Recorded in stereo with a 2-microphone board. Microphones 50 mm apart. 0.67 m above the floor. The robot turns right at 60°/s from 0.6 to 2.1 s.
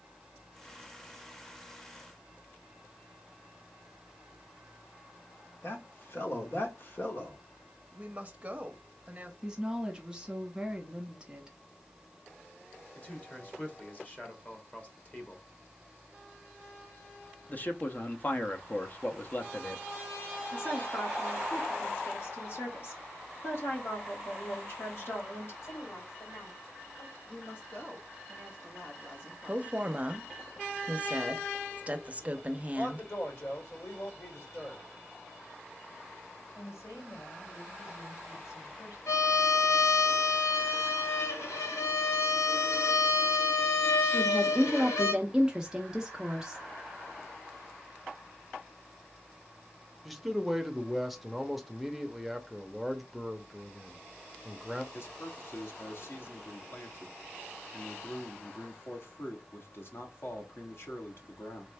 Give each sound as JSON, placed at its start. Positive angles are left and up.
{"t": 5.6, "sound": "a man speaking", "side_deg": 50, "distance_m": 1.4}
{"t": 7.9, "sound": "a woman speaking", "side_deg": -30, "distance_m": 0.6}
{"t": 9.4, "sound": "a woman speaking", "side_deg": -15, "distance_m": 1.2}
{"t": 12.9, "sound": "a man speaking", "side_deg": 25, "distance_m": 1.4}
{"t": 17.5, "sound": "a man speaking", "side_deg": 35, "distance_m": 0.6}
{"t": 20.5, "sound": "a woman speaking", "side_deg": 55, "distance_m": 1.7}
{"t": 25.6, "sound": "a woman speaking", "side_deg": 80, "distance_m": 3.0}
{"t": 27.2, "sound": "a woman speaking", "side_deg": 50, "distance_m": 1.5}
{"t": 29.5, "sound": "a woman speaking", "side_deg": -30, "distance_m": 0.6}
{"t": 32.7, "sound": "a man speaking", "side_deg": 65, "distance_m": 2.5}
{"t": 36.5, "sound": "a woman speaking", "side_deg": 75, "distance_m": 2.0}
{"t": 39.1, "sound": "a violin", "side_deg": 85, "distance_m": 2.0}
{"t": 44.1, "sound": "a woman speaking", "side_deg": -10, "distance_m": 0.6}
{"t": 50.0, "sound": "a man speaking", "side_deg": -5, "distance_m": 0.7}
{"t": 54.9, "sound": "a man speaking", "side_deg": 55, "distance_m": 1.2}